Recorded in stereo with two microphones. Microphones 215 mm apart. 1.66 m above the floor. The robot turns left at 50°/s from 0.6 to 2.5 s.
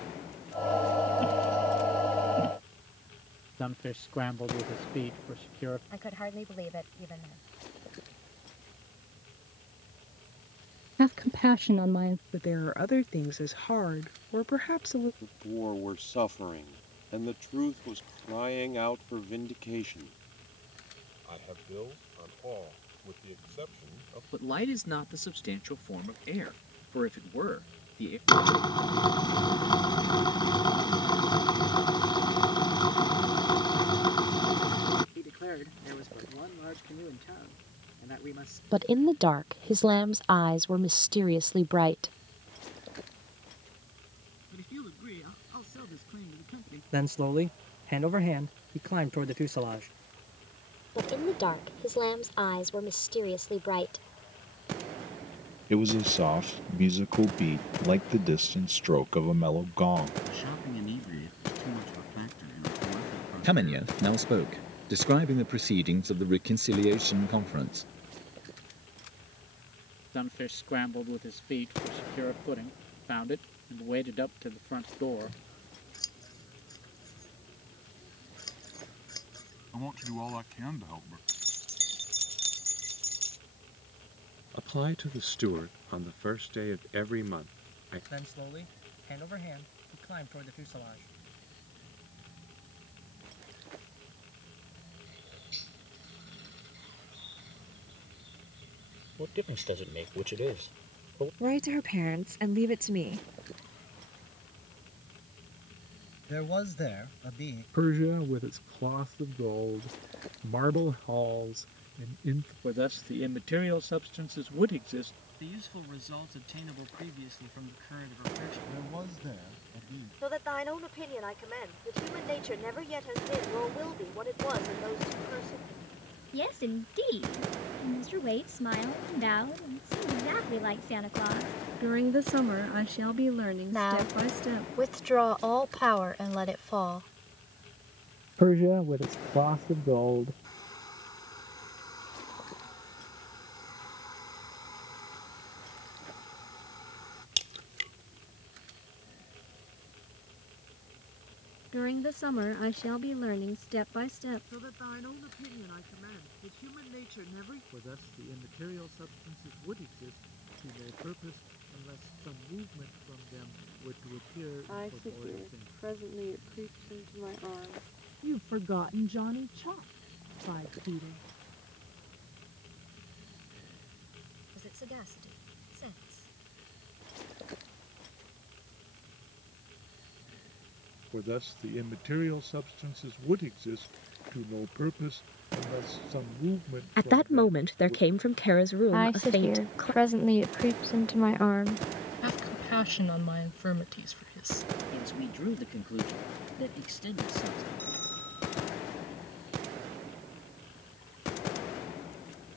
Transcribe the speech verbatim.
Sunfish scrambled with his feet for secure. I could hardly believe it, even then. Have compassion on my... But there are other things as hard, or perhaps a little... The poor were suffering, and the truth was crying out for vindication. I have bills on all, with the exception of... But light is not the substantial form of air, for if it were, the air... He declared there was but one large canoe in town, and that we must... But in the dark, his lamb's eyes were mysteriously bright. But if you'll agree, I'll, I'll sell this claim to the company. Then slowly, hand over hand, he climbed toward the fuselage. But in the dark, his lamb's eyes were mysteriously bright. It was a soft, musical beat, like the distant stroke of a mellow gong. Shopping inebriate was too much of a factor in our commercial. Kamenev now spoke, describing the proceedings of the reconciliation conference. Sunfish scrambled with his feet for secure footing, found it, and waded up to the front door. I want to do all I can to help her. Apply to the steward on the first day of every month. I then slowly, hand over hand, he climbed toward the fuselage. What difference does it make which it is? But write to her parents and leave it to me. There was there a being. Persia with its cloth of gold, marble halls, and inf- for thus the immaterial substances would exist. The useful results obtainable previously from the current of reflection. There was there a being. So that thine own opinion I commend, that human nature never yet has been nor will be what it was in those two persons. Yes, indeed. And Mister Waite smiled and bowed and seemed exactly like Santa Claus. During the summer, I shall be learning now, step by step. Withdraw all power and let it fall. Persia with its cloth of gold. During the summer, I shall be learning step by step. So that thine own opinion I commend, that human nature never... For thus the immaterial substances would exist to no purpose, unless some movement from them were to appear in I corporeal things. Presently it creeps into my arms. You've forgotten Johnny Chuck, cried Peter. Was it sagacity? Sense? For thus the immaterial substances would exist to no purpose unless some movement... At that moment there came from Kara's room I a faint... Here. Presently it creeps into my arm. Have compassion on my infirmities for his sake. Hence we drew the conclusion that extended substance...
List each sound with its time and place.
3.6 s a man speaking: 5° left (ahead or behind)
5.9 s a woman speaking: 10° left (ahead or behind)
11.0 s a woman speaking: 45° right (ahead or behind)
12.3 s a woman speaking: 55° left (ahead or behind)
15.2 s a man speaking: 35° left (ahead or behind)
21.2 s a man speaking: 30° right (ahead or behind)
24.3 s a man speaking: 65° left (ahead or behind)
28.3 s a drill: 20° left (ahead or behind)
35.1 s a man speaking: 65° left (ahead or behind)
38.7 s a woman speaking: 20° right (ahead or behind)
44.5 s a man speaking: 65° left (ahead or behind)
46.9 s a man speaking: 40° right (ahead or behind)
51.0 s a woman speaking: 25° left (ahead or behind)
55.7 s a man speaking: 35° right (ahead or behind)
60.2 s a man speaking: 90° left
63.4 s a man speaking: 50° right (ahead or behind)
70.1 s a man speaking: 50° left (ahead or behind)
75.3 s scissors: 15° left (ahead or behind)
79.7 s a man speaking: centre (ahead or behind)
81.3 s keys jangling: 25° right (ahead or behind)
84.5 s a man speaking: 65° right (ahead or behind)
88.1 s a man speaking: 60° left (ahead or behind)
95.1 s a bird: 60° right (ahead or behind)
99.2 s a man speaking: 35° right (ahead or behind)
101.4 s a woman speaking: 40° right (ahead or behind)
106.3 s a man speaking: 55° left (ahead or behind)
107.7 s a man speaking: 60° right (ahead or behind)
112.6 s a man speaking: 60° right (ahead or behind)
115.4 s a man speaking: 80° right
118.7 s a man speaking: 20° right (ahead or behind)
120.2 s a woman speaking: 5° left (ahead or behind)
126.3 s a woman speaking: 55° left (ahead or behind)
131.8 s a woman speaking: 70° right (ahead or behind)
133.7 s a woman speaking: centre (ahead or behind)
138.4 s a man speaking: 35° right (ahead or behind)
140.4 s a hair dryer: 15° left (ahead or behind)
147.4 s a crack: 30° right (ahead or behind)
151.7 s a woman speaking: 85° left
154.5 s a woman speaking: 65° left (ahead or behind)
157.7 s a man speaking: 15° right (ahead or behind)
164.7 s a woman speaking: 5° right (ahead or behind)
168.2 s a woman speaking: 70° right (ahead or behind)
174.6 s a woman speaking: 80° right
181.1 s a man speaking: 50° right (ahead or behind)
187.0 s a woman speaking: 55° left (ahead or behind)
188.9 s a woman speaking: 5° left (ahead or behind)
192.2 s a woman speaking: 80° left
194.9 s a man speaking: 80° left
197.8 s a bell: 10° left (ahead or behind)